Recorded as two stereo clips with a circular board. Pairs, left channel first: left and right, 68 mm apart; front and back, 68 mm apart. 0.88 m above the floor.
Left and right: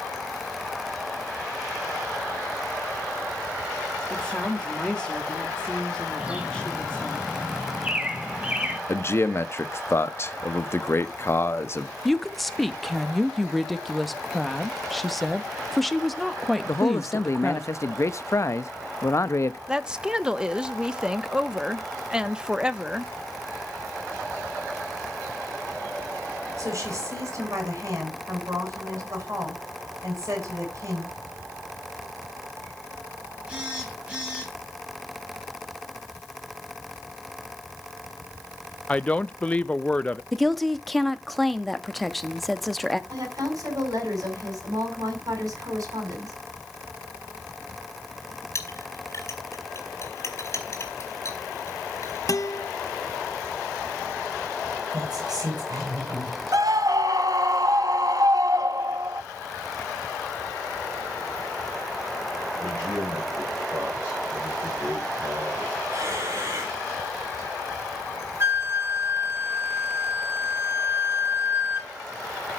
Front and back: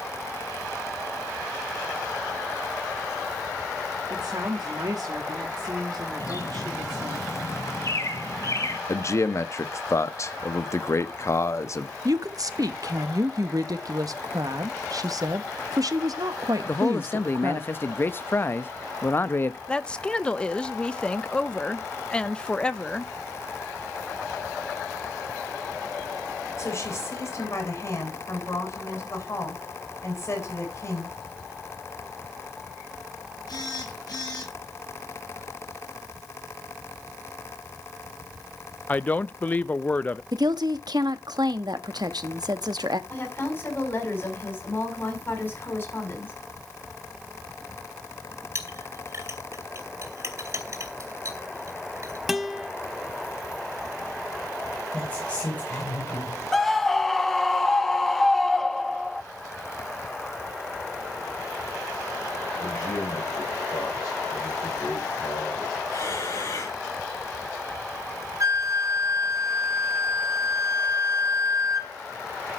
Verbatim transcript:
It sounds nicer than it seems in the blank sheet itself. A geometric thought of the great cause of... You can speak, can you, you ridiculous crab, she said, for she was not quite... The whole assembly manifested great surprise when Andrea... That scandal is, we think, over, and forever. So she seized him by the hand and brought him into the hall, and said to the king, I don't believe a word of it. The guilty cannot claim that protection, said Sister F. I have found several letters of his among my father's correspondence. That succeeds admirably. The geometric thoughts of the great cause.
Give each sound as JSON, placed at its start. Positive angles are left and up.
{"t": 4.1, "sound": "a woman speaking", "azimuth_deg": 170, "distance_m": 1.9}
{"t": 6.2, "sound": "a bird", "azimuth_deg": -20, "distance_m": 1.7}
{"t": 8.9, "sound": "a man speaking", "azimuth_deg": 40, "distance_m": 1.0}
{"t": 12.1, "sound": "a woman speaking", "azimuth_deg": 180, "distance_m": 1.1}
{"t": 16.7, "sound": "a man speaking", "azimuth_deg": 50, "distance_m": 0.7}
{"t": 19.7, "sound": "a woman speaking", "azimuth_deg": -40, "distance_m": 0.6}
{"t": 26.6, "sound": "a woman speaking", "azimuth_deg": -45, "distance_m": 8.5}
{"t": 33.5, "sound": "a phone buzzing", "azimuth_deg": -15, "distance_m": 7.0}
{"t": 38.9, "sound": "a woman speaking", "azimuth_deg": 40, "distance_m": 0.5}
{"t": 40.3, "sound": "a woman speaking", "azimuth_deg": 180, "distance_m": 1.1}
{"t": 43.1, "sound": "a woman speaking", "azimuth_deg": -55, "distance_m": 5.5}
{"t": 48.5, "sound": "a clink", "azimuth_deg": 135, "distance_m": 4.0}
{"t": 52.3, "sound": "a guitar", "azimuth_deg": 95, "distance_m": 0.9}
{"t": 54.9, "sound": "a woman speaking", "azimuth_deg": -70, "distance_m": 4.5}
{"t": 56.5, "sound": "a scream", "azimuth_deg": -85, "distance_m": 1.5}
{"t": 62.6, "sound": "a man speaking", "azimuth_deg": -30, "distance_m": 5.0}
{"t": 65.9, "sound": "breathing", "azimuth_deg": -45, "distance_m": 6.5}
{"t": 68.4, "sound": "a flute", "azimuth_deg": -140, "distance_m": 3.0}